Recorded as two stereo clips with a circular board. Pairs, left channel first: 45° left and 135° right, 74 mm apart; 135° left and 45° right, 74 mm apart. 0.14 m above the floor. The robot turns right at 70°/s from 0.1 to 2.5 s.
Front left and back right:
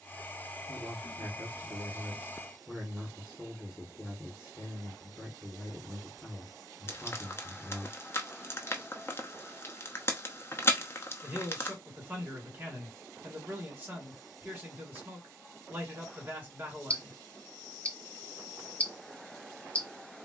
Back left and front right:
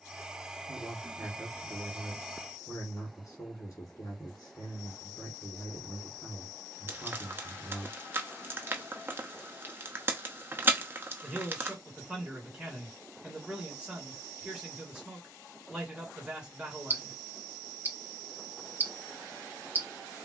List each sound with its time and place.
0.7 s a man speaking: 15° left, 1.4 m; by 7.9 s 140° left, 1.4 m
6.9 s frying: 5° left, 0.7 m
11.2 s a man speaking: 110° right, 1.9 m
16.9 s ticking: 5° right, 0.6 m